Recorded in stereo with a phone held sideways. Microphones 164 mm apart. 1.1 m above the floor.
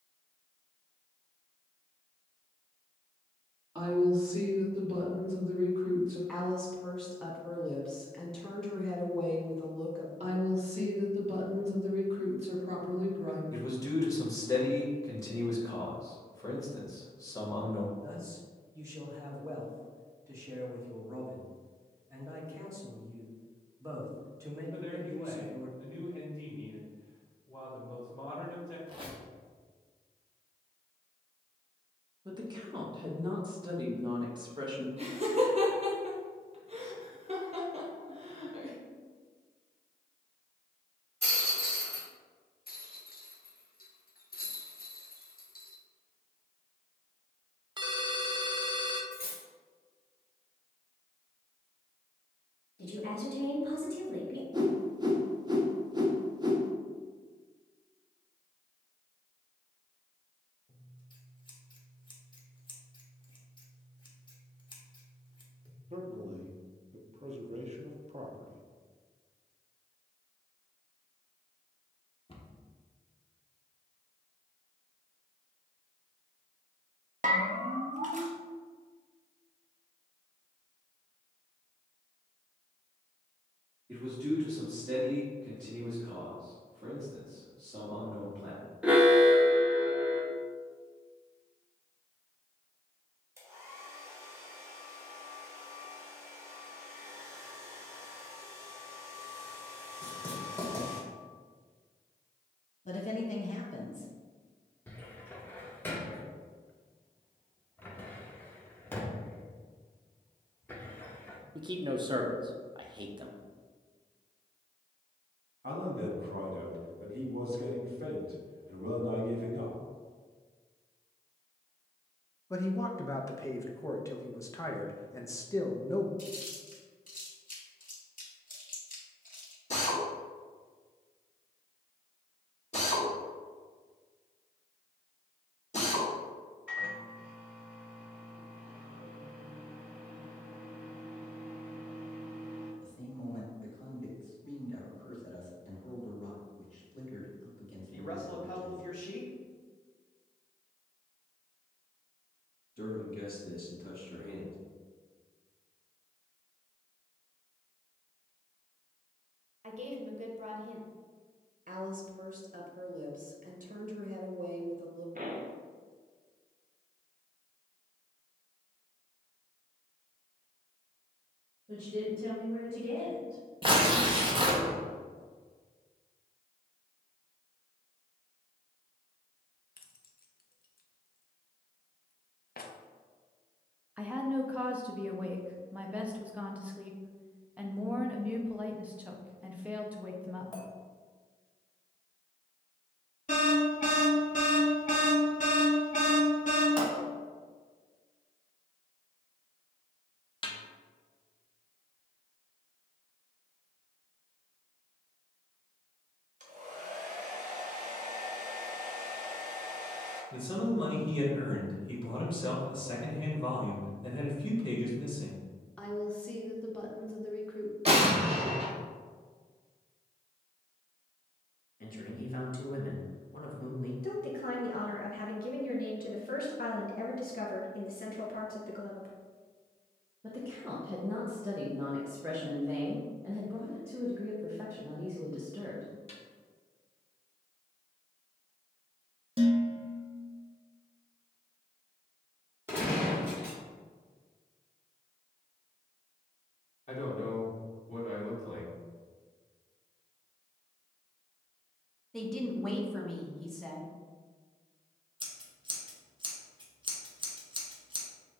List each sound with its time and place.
3.8 s a woman speaking: 30° right (ahead or behind), 1.7 m; by 6.2 s 45° right (ahead or behind), 4.5 m
6.3 s a woman speaking: 5° left (ahead or behind), 1.1 m
10.2 s a woman speaking: 40° right (ahead or behind), 1.4 m
13.5 s a man speaking: 20° left (ahead or behind), 1.3 m
18.0 s a man speaking: 20° right (ahead or behind), 1.5 m
24.7 s a man speaking: 25° left (ahead or behind), 1.1 m
28.9 s a squeak: 30° right (ahead or behind), 1.1 m
32.2 s a woman speaking: 25° right (ahead or behind), 1.1 m
35.0 s laughter: 40° right (ahead or behind), 0.9 m
41.2 s a rattle: 45° right (ahead or behind), 2.0 m
42.7 s a rattle: 65° left (ahead or behind), 0.8 m
47.8 s a ringtone: 30° right (ahead or behind), 0.7 m
49.1 s cutlery clinking: 60° left (ahead or behind), 0.7 m
52.8 s a woman speaking: 85° left, 1.4 m
54.5 s a whoosh: 25° right (ahead or behind), 0.6 m
60.7 s scissors: 30° left (ahead or behind), 0.9 m
65.9 s a man speaking: 45° right (ahead or behind), 0.7 m
72.3 s a cupboard door: 35° left (ahead or behind), 0.9 m
77.2 s a bell: 50° right (ahead or behind), 0.7 m
83.9 s a man speaking: 25° right (ahead or behind), 1.8 m
88.8 s an alarm: 5° right (ahead or behind), 0.7 m
93.4 s a hair dryer: 20° right (ahead or behind), 1.2 m
100.0 s writing: 10° left (ahead or behind), 1.4 m
102.8 s a woman speaking: 50° left (ahead or behind), 0.6 m
104.9 s a cupboard door: 10° left (ahead or behind), 0.6 m
111.5 s a man speaking: 30° right (ahead or behind), 0.5 m
115.6 s a man speaking: 80° right, 1.4 m
122.5 s a man speaking: 20° left (ahead or behind), 0.6 m
126.2 s chewing: 55° left (ahead or behind), 1.6 m
129.7 s a drill: 45° left (ahead or behind), 1.3 m
136.7 s a microwave: 10° right (ahead or behind), 1.7 m
142.8 s a man speaking: 50° left (ahead or behind), 1.9 m
147.8 s a man speaking: 50° left (ahead or behind), 1.4 m
152.8 s a man speaking: 70° left (ahead or behind), 1.9 m
159.6 s a woman speaking: 45° right (ahead or behind), 0.7 m
161.7 s a woman speaking: 55° right (ahead or behind), 0.7 m
165.2 s a pop: 55° right (ahead or behind), 0.8 m
171.7 s a woman speaking: 55° right (ahead or behind), 1.9 m
173.6 s tearing paper: 30° right (ahead or behind), 0.9 m
179.8 s keys jangling: 65° left (ahead or behind), 0.5 m
184.0 s a woman speaking: 10° right (ahead or behind), 0.6 m
190.5 s a clink: 25° left (ahead or behind), 1.4 m
193.3 s an alarm: 50° left (ahead or behind), 0.9 m
196.8 s a pop: 30° right (ahead or behind), 1.5 m
200.4 s a snare drum: 30° left (ahead or behind), 0.6 m
206.4 s a hair dryer: 50° right (ahead or behind), 1.0 m
210.3 s a man speaking: 30° left (ahead or behind), 1.2 m
215.8 s a woman speaking: 5° left (ahead or behind), 0.8 m
217.8 s an explosion: 40° right (ahead or behind), 0.9 m
221.8 s a man speaking: 60° left (ahead or behind), 1.1 m
224.0 s a woman speaking: 65° left (ahead or behind), 0.7 m
230.2 s a woman speaking: 15° right (ahead or behind), 0.7 m
236.1 s a snare drum: 40° left (ahead or behind), 0.9 m
239.4 s dishes clattering: 35° right (ahead or behind), 0.8 m
242.7 s a gunshot: 15° right (ahead or behind), 1.6 m
246.9 s a man speaking: 45° left (ahead or behind), 1.6 m
252.1 s a woman speaking: centre (ahead or behind), 1.0 m
255.2 s scissors: 30° right (ahead or behind), 0.7 m